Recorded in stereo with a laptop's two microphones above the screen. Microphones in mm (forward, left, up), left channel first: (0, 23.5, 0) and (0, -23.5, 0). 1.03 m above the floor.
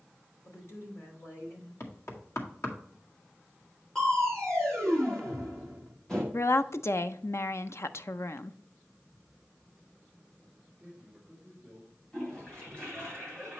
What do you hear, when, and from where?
0.4 s a woman speaking: 70° left (ahead or behind), 2.5 m
1.8 s knocking: 75° left (ahead or behind), 1.8 m
4.0 s crushing: 10° left (ahead or behind), 1.6 m
6.3 s a woman speaking: 70° left (ahead or behind), 0.5 m
10.8 s a man speaking: 10° left (ahead or behind), 3 m
12.1 s a toilet flushing: 20° left (ahead or behind), 3 m